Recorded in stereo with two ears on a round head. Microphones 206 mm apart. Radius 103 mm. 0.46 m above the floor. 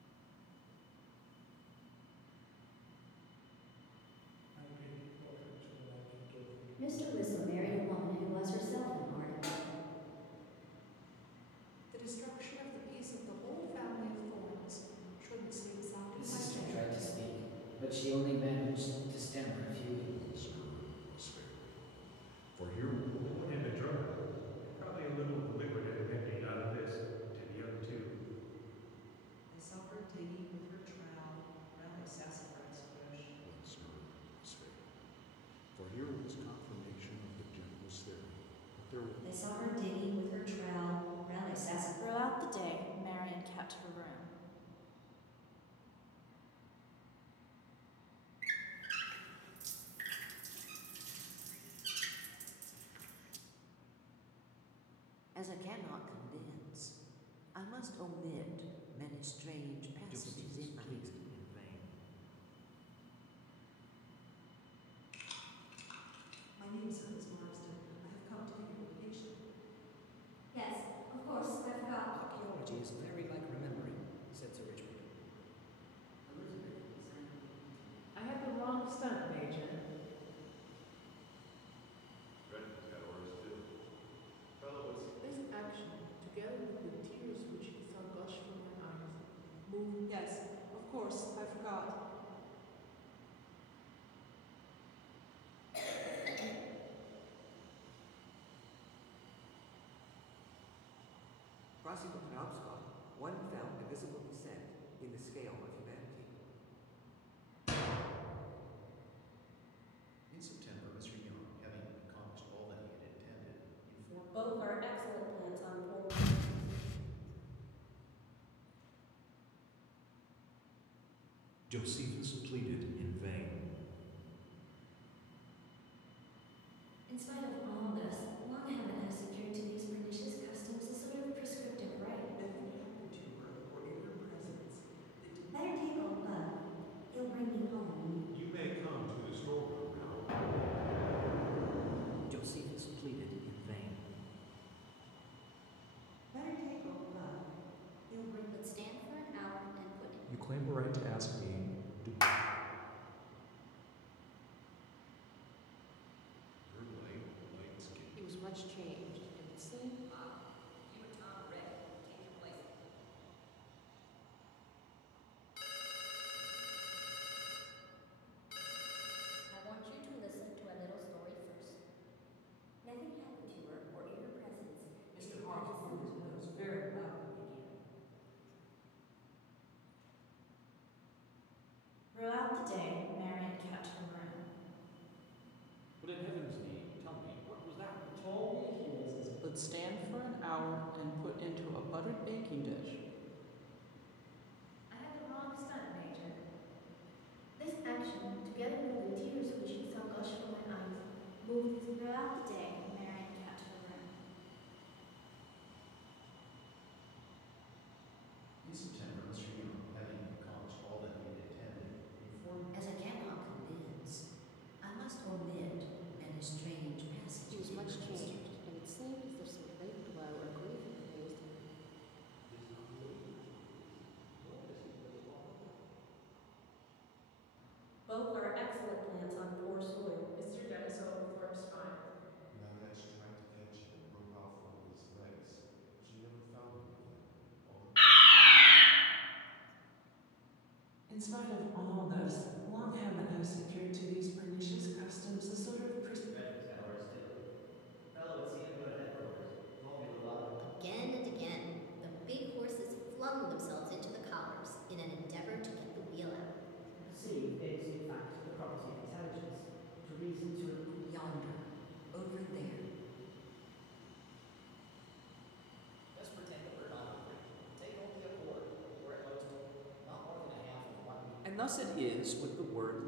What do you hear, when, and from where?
4.5 s a man speaking: 65° right (ahead or behind), 3.5 m
6.8 s a woman speaking: 35° left (ahead or behind), 1.3 m
9.4 s a snare drum: 45° left (ahead or behind), 1.9 m
11.9 s a woman speaking: 40° left (ahead or behind), 1.8 m
16.2 s a man speaking: centre (ahead or behind), 3 m
20.1 s a man speaking: 35° left (ahead or behind), 1.6 m
23.1 s a man speaking: 65° left (ahead or behind), 2 m
29.5 s a woman speaking: 45° left (ahead or behind), 2.5 m
33.4 s a man speaking: 25° left (ahead or behind), 0.8 m
39.2 s a woman speaking: 35° right (ahead or behind), 2 m
42.0 s a woman speaking: 20° left (ahead or behind), 0.7 m
48.4 s a squeak: 30° right (ahead or behind), 0.7 m
55.4 s a woman speaking: 10° right (ahead or behind), 0.7 m
60.1 s a man speaking: 5° left (ahead or behind), 1.0 m
65.1 s keys jangling: 30° left (ahead or behind), 1.2 m
66.6 s a woman speaking: 70° left (ahead or behind), 3 m
70.5 s a woman speaking: 70° left (ahead or behind), 2 m
72.1 s a man speaking: 40° left (ahead or behind), 1.1 m
76.3 s a man speaking: 10° right (ahead or behind), 3 m
78.2 s a woman speaking: 20° left (ahead or behind), 1.0 m
82.5 s a man speaking: 5° left (ahead or behind), 2 m
85.2 s a woman speaking: 35° right (ahead or behind), 1.5 m
90.1 s a woman speaking: 20° right (ahead or behind), 1.4 m
95.7 s a cough: 50° left (ahead or behind), 2.0 m
101.8 s a man speaking: 10° right (ahead or behind), 0.9 m
107.7 s a gunshot: 30° left (ahead or behind), 1.9 m
110.3 s a man speaking: 45° right (ahead or behind), 1.6 m
114.3 s a woman speaking: 25° left (ahead or behind), 2.5 m
116.1 s a thud: 60° left (ahead or behind), 0.5 m
121.7 s a man speaking: 35° right (ahead or behind), 1.2 m
127.1 s a woman speaking: 45° right (ahead or behind), 3 m
132.3 s a woman speaking: 70° left (ahead or behind), 2.5 m
135.5 s a woman speaking: 65° right (ahead or behind), 3 m
138.3 s a man speaking: 50° right (ahead or behind), 1.4 m
140.3 s an explosion: 60° left (ahead or behind), 1.1 m
142.3 s a man speaking: 10° right (ahead or behind), 0.9 m
146.3 s a woman speaking: 45° right (ahead or behind), 1.3 m
148.5 s a woman speaking: 35° right (ahead or behind), 1.4 m
150.3 s a man speaking: 15° right (ahead or behind), 1.0 m
152.2 s a clap: 20° left (ahead or behind), 0.8 m
156.7 s a man speaking: 50° right (ahead or behind), 1.5 m
158.2 s a woman speaking: centre (ahead or behind), 1.2 m
160.1 s a man speaking: 60° right (ahead or behind), 3 m
165.6 s a ringtone: 35° left (ahead or behind), 1.2 m
169.5 s a woman speaking: 20° left (ahead or behind), 1.5 m
172.8 s a woman speaking: 10° right (ahead or behind), 1.7 m
175.1 s a woman speaking: 25° left (ahead or behind), 3 m
182.1 s a woman speaking: 30° left (ahead or behind), 2.5 m
186.0 s a man speaking: 25° right (ahead or behind), 0.9 m
188.0 s a man speaking: 30° left (ahead or behind), 2.5 m
189.4 s a woman speaking: 20° right (ahead or behind), 0.8 m
194.9 s a woman speaking: 55° left (ahead or behind), 2.5 m
197.6 s a woman speaking: 40° left (ahead or behind), 2.5 m
202.0 s a woman speaking: 35° right (ahead or behind), 0.9 m
208.6 s a man speaking: 25° left (ahead or behind), 3 m
212.7 s a woman speaking: 45° right (ahead or behind), 2.5 m
217.5 s a woman speaking: 20° right (ahead or behind), 0.8 m
222.4 s a man speaking: 35° right (ahead or behind), 1.3 m
228.1 s a woman speaking: 25° left (ahead or behind), 2.5 m
230.3 s a woman speaking: 50° left (ahead or behind), 3 m
232.5 s a man speaking: 20° right (ahead or behind), 2 m
238.0 s a fire alarm: 20° left (ahead or behind), 1.9 m
241.1 s a woman speaking: 15° right (ahead or behind), 2.5 m
246.3 s a man speaking: 55° right (ahead or behind), 3 m
250.6 s a woman speaking: 50° right (ahead or behind), 1.4 m
257.0 s a man speaking: 15° left (ahead or behind), 2.5 m
260.9 s a woman speaking: 15° left (ahead or behind), 1.7 m
266.1 s a man speaking: 20° right (ahead or behind), 2.5 m
271.4 s a man speaking: 20° right (ahead or behind), 0.7 m